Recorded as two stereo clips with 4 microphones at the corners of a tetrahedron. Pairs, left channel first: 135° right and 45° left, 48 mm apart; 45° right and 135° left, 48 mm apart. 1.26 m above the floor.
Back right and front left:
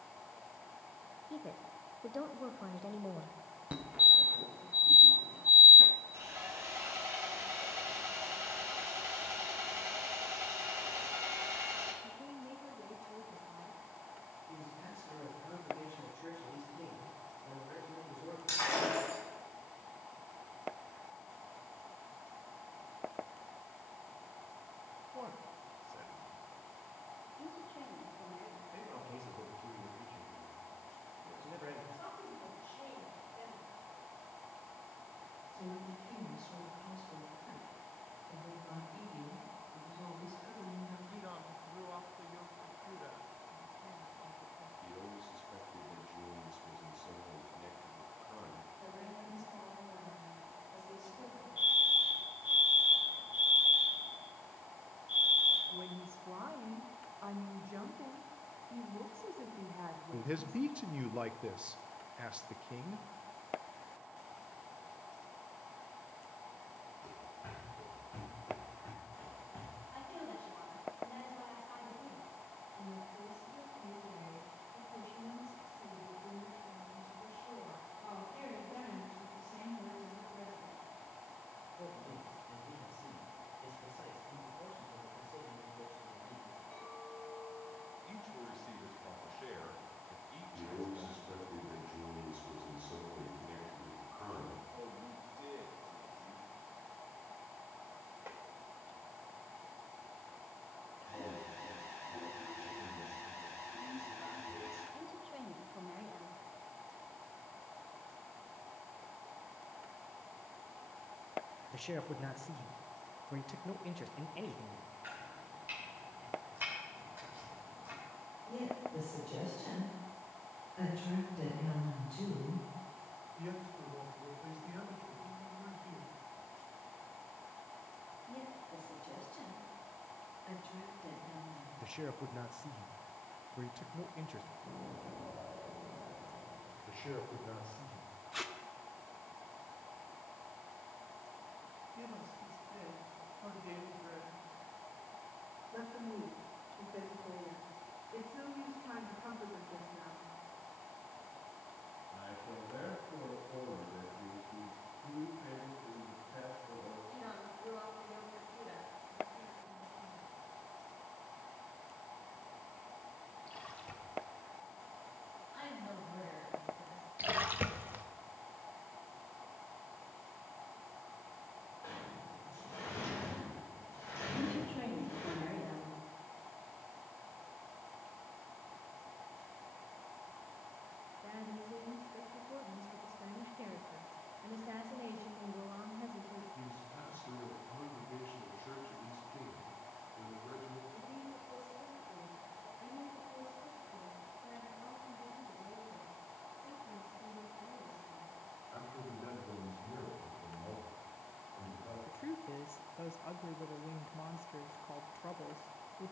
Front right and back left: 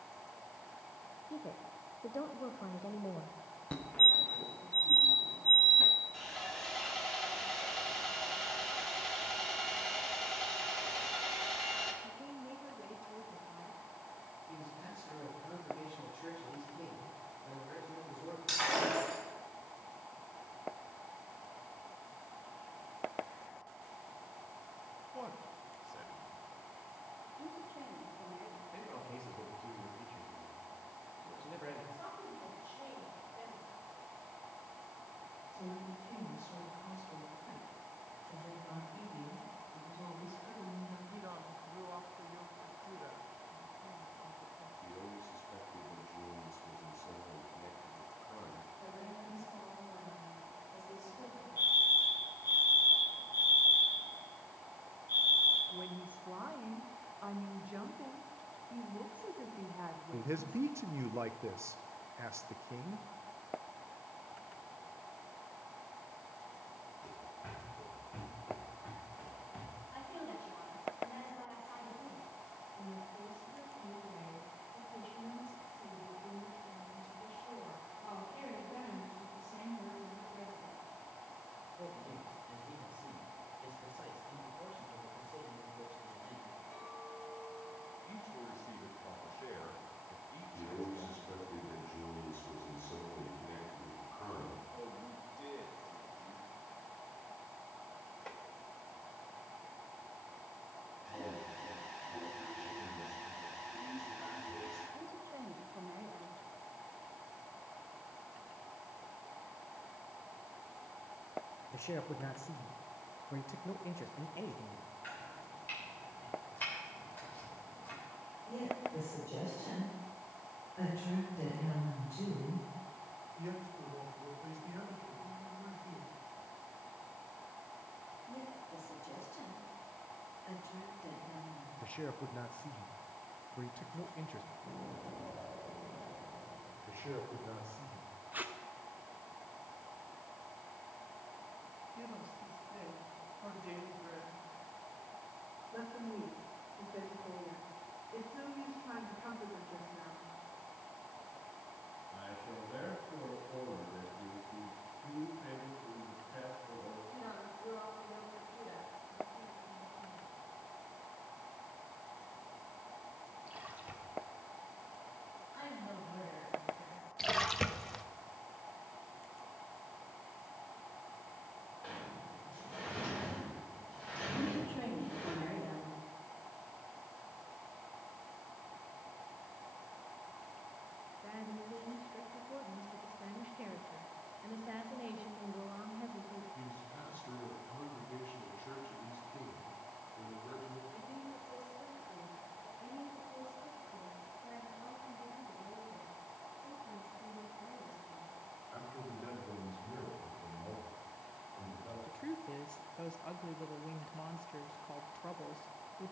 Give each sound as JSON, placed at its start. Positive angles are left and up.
{"t": 1.3, "sound": "a woman speaking", "azimuth_deg": -50, "distance_m": 0.7}
{"t": 3.7, "sound": "a fire alarm", "azimuth_deg": 0, "distance_m": 1.0}
{"t": 6.1, "sound": "sawing", "azimuth_deg": 35, "distance_m": 1.8}
{"t": 12.0, "sound": "a woman speaking", "azimuth_deg": 80, "distance_m": 2.5}
{"t": 14.5, "sound": "a man speaking", "azimuth_deg": -105, "distance_m": 7.5}
{"t": 18.5, "sound": "breaking glass", "azimuth_deg": -125, "distance_m": 4.0}
{"t": 25.1, "sound": "a man speaking", "azimuth_deg": 55, "distance_m": 1.1}
{"t": 27.4, "sound": "a woman speaking", "azimuth_deg": 180, "distance_m": 1.6}
{"t": 28.7, "sound": "a man speaking", "azimuth_deg": 25, "distance_m": 2.5}
{"t": 31.9, "sound": "a woman speaking", "azimuth_deg": -90, "distance_m": 5.0}
{"t": 35.5, "sound": "a woman speaking", "azimuth_deg": -65, "distance_m": 4.5}
{"t": 41.1, "sound": "a woman speaking", "azimuth_deg": 110, "distance_m": 0.9}
{"t": 44.8, "sound": "a man speaking", "azimuth_deg": -25, "distance_m": 1.6}
{"t": 48.8, "sound": "a woman speaking", "azimuth_deg": -40, "distance_m": 5.0}
{"t": 51.6, "sound": "a fire alarm", "azimuth_deg": 95, "distance_m": 3.0}
{"t": 55.7, "sound": "a woman speaking", "azimuth_deg": 75, "distance_m": 1.0}
{"t": 60.1, "sound": "a man speaking", "azimuth_deg": 115, "distance_m": 0.5}
{"t": 67.0, "sound": "running footsteps", "azimuth_deg": -90, "distance_m": 7.0}
{"t": 69.9, "sound": "a woman speaking", "azimuth_deg": -80, "distance_m": 7.5}
{"t": 72.8, "sound": "a woman speaking", "azimuth_deg": -115, "distance_m": 3.5}
{"t": 78.0, "sound": "a woman speaking", "azimuth_deg": -80, "distance_m": 5.5}
{"t": 81.8, "sound": "a man speaking", "azimuth_deg": -155, "distance_m": 2.0}
{"t": 86.7, "sound": "a clink", "azimuth_deg": -75, "distance_m": 5.5}
{"t": 88.1, "sound": "a man speaking", "azimuth_deg": -50, "distance_m": 1.9}
{"t": 90.5, "sound": "a man speaking", "azimuth_deg": -10, "distance_m": 3.0}
{"t": 94.7, "sound": "a man speaking", "azimuth_deg": 30, "distance_m": 2.0}
{"t": 98.3, "sound": "tapping", "azimuth_deg": 30, "distance_m": 1.0}
{"t": 101.0, "sound": "an alarm", "azimuth_deg": -125, "distance_m": 6.0}
{"t": 104.9, "sound": "a woman speaking", "azimuth_deg": 125, "distance_m": 1.2}
{"t": 111.7, "sound": "a man speaking", "azimuth_deg": -50, "distance_m": 0.8}
{"t": 115.0, "sound": "chopping", "azimuth_deg": 5, "distance_m": 3.5}
{"t": 118.5, "sound": "a woman speaking", "azimuth_deg": -70, "distance_m": 5.0}
{"t": 123.4, "sound": "a man speaking", "azimuth_deg": 110, "distance_m": 2.0}
{"t": 128.3, "sound": "a woman speaking", "azimuth_deg": -70, "distance_m": 2.5}
{"t": 131.8, "sound": "a man speaking", "azimuth_deg": -15, "distance_m": 0.6}
{"t": 134.6, "sound": "an explosion", "azimuth_deg": -105, "distance_m": 5.5}
{"t": 136.8, "sound": "a man speaking", "azimuth_deg": 165, "distance_m": 1.7}
{"t": 138.3, "sound": "tape being pulled", "azimuth_deg": 130, "distance_m": 0.7}
{"t": 142.0, "sound": "a man speaking", "azimuth_deg": 75, "distance_m": 1.7}
{"t": 145.7, "sound": "a woman speaking", "azimuth_deg": 80, "distance_m": 3.5}
{"t": 152.1, "sound": "a man speaking", "azimuth_deg": -130, "distance_m": 6.5}
{"t": 157.1, "sound": "a woman speaking", "azimuth_deg": -40, "distance_m": 3.5}
{"t": 163.5, "sound": "a splash", "azimuth_deg": 175, "distance_m": 1.0}
{"t": 165.5, "sound": "a woman speaking", "azimuth_deg": -60, "distance_m": 6.0}
{"t": 167.2, "sound": "a splash", "azimuth_deg": 30, "distance_m": 0.6}
{"t": 171.8, "sound": "a sliding door", "azimuth_deg": -110, "distance_m": 4.5}
{"t": 174.3, "sound": "a woman speaking", "azimuth_deg": -80, "distance_m": 3.5}
{"t": 181.2, "sound": "a woman speaking", "azimuth_deg": 70, "distance_m": 1.0}
{"t": 186.5, "sound": "a man speaking", "azimuth_deg": -95, "distance_m": 2.5}
{"t": 190.9, "sound": "a woman speaking", "azimuth_deg": -110, "distance_m": 4.0}
{"t": 192.8, "sound": "a woman speaking", "azimuth_deg": -85, "distance_m": 5.5}
{"t": 198.7, "sound": "a man speaking", "azimuth_deg": -120, "distance_m": 3.0}
{"t": 202.1, "sound": "a woman speaking", "azimuth_deg": -115, "distance_m": 0.5}